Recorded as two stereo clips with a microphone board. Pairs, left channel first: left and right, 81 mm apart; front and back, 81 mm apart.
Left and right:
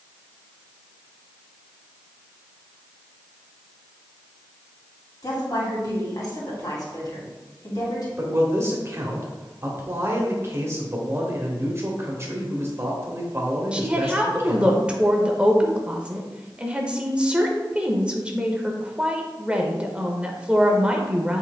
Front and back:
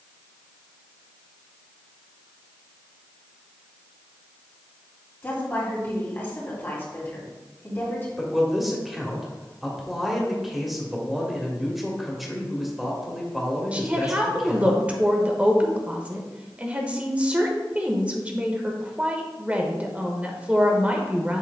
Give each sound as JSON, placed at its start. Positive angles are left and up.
{"t": 5.2, "sound": "a woman speaking", "azimuth_deg": 60, "distance_m": 2.5}
{"t": 8.2, "sound": "a man speaking", "azimuth_deg": -90, "distance_m": 1.4}
{"t": 13.7, "sound": "a woman speaking", "azimuth_deg": -140, "distance_m": 0.9}